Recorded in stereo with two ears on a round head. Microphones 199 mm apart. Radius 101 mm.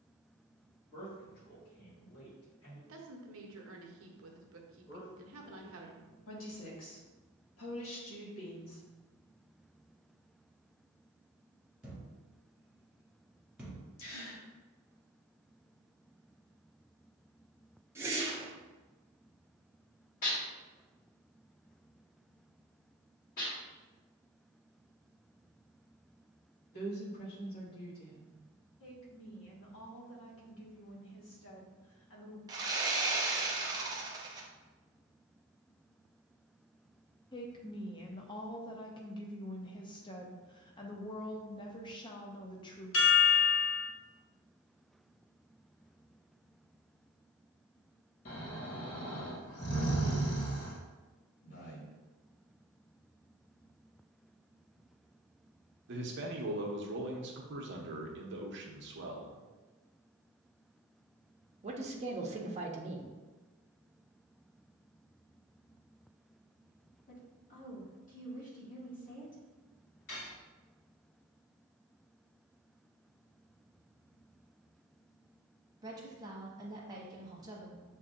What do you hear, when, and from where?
0.9 s a man speaking: 35° left (ahead or behind), 1.6 m; by 2.8 s 65° left (ahead or behind), 2.0 m
2.9 s a woman speaking: 60° right (ahead or behind), 0.9 m
4.9 s a man speaking: 10° left (ahead or behind), 1.6 m
6.3 s a woman speaking: 70° left (ahead or behind), 1.6 m
11.8 s a thud: 5° right (ahead or behind), 1.9 m
14.0 s a gasp: 70° left (ahead or behind), 1.1 m
17.9 s a whoosh: 10° right (ahead or behind), 0.8 m
20.2 s dishes clattering: 40° left (ahead or behind), 1.4 m
26.7 s a woman speaking: 45° left (ahead or behind), 1.9 m
28.8 s a woman speaking: 65° left (ahead or behind), 1.6 m
32.5 s sawing: 15° right (ahead or behind), 0.6 m
37.3 s a woman speaking: 20° left (ahead or behind), 0.6 m
42.9 s a chime: 60° left (ahead or behind), 1.0 m
48.2 s snoring: 50° left (ahead or behind), 1.9 m
51.4 s a man speaking: 55° left (ahead or behind), 2 m
55.9 s a man speaking: 55° right (ahead or behind), 0.9 m
61.6 s a man speaking: 30° right (ahead or behind), 0.7 m
67.1 s a woman speaking: 40° left (ahead or behind), 2 m
70.1 s cutlery clinking: 55° left (ahead or behind), 2 m
75.8 s a woman speaking: 15° right (ahead or behind), 1.0 m